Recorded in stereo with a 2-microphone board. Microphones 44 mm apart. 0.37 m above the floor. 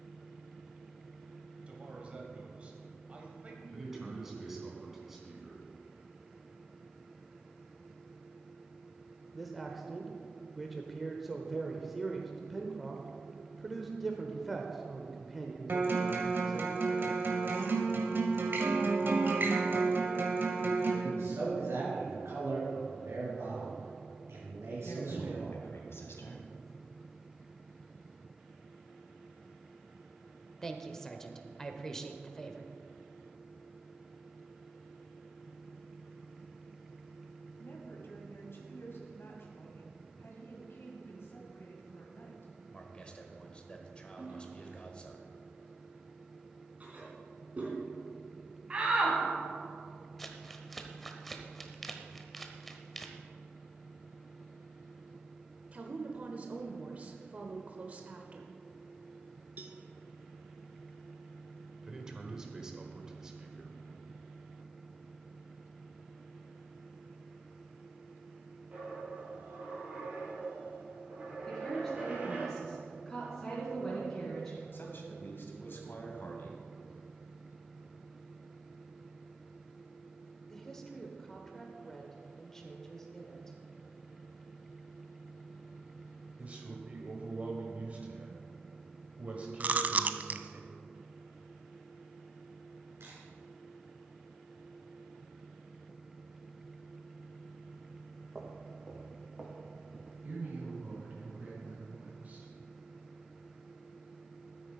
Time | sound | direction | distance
1.7 | a man speaking | 25° right (ahead or behind) | 2 m
3.7 | a man speaking | 5° right (ahead or behind) | 2.5 m
9.3 | a man speaking | centre (ahead or behind) | 0.9 m
15.7 | a guitar | 55° right (ahead or behind) | 1.7 m
21.0 | a man speaking | 75° right (ahead or behind) | 4.5 m
24.8 | a woman speaking | 65° left (ahead or behind) | 2.5 m
30.6 | a woman speaking | 10° left (ahead or behind) | 0.9 m
37.6 | a woman speaking | 65° left (ahead or behind) | 1.8 m
42.7 | a man speaking | 25° left (ahead or behind) | 1.5 m
44.2 | a toilet flushing | 35° right (ahead or behind) | 3 m
48.7 | a shout | 25° right (ahead or behind) | 3 m
50.2 | crumpling | 5° left (ahead or behind) | 1.0 m
55.7 | a woman speaking | 35° right (ahead or behind) | 0.9 m
59.6 | a cowbell | 40° right (ahead or behind) | 1.1 m
61.8 | a man speaking | 15° right (ahead or behind) | 1.5 m
68.7 | a dropped coin | 30° right (ahead or behind) | 4.5 m
71.5 | a woman speaking | 10° left (ahead or behind) | 3 m
74.7 | a man speaking | 55° left (ahead or behind) | 2 m
80.5 | a woman speaking | 10° left (ahead or behind) | 1.4 m
86.4 | a man speaking | 35° right (ahead or behind) | 1.3 m
89.6 | chewing | 40° right (ahead or behind) | 0.6 m
93.0 | a camera shutter | 65° right (ahead or behind) | 4 m
98.3 | footsteps | 20° right (ahead or behind) | 3.5 m
100.2 | a man speaking | 40° right (ahead or behind) | 4.5 m